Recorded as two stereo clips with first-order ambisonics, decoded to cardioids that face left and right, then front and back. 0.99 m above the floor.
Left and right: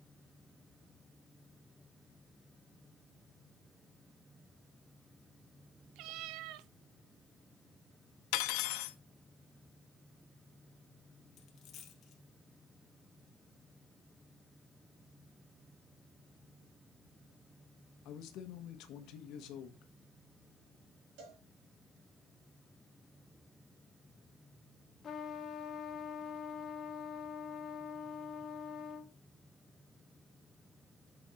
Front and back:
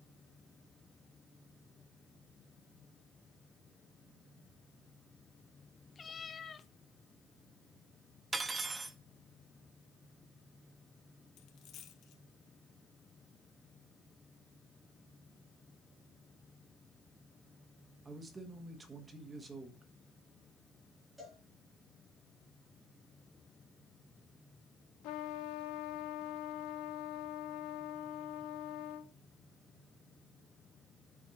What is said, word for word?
I was then only twenty years old.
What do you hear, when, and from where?
6.0 s a cat meowing: 70° right, 0.5 m
8.3 s cutlery clinking: 100° left, 0.8 m
11.4 s a dropped coin: 40° left, 1.9 m
18.1 s a man speaking: 110° left, 1.4 m
21.2 s a cowbell: 95° right, 4 m
25.0 s a trumpet: 30° left, 0.9 m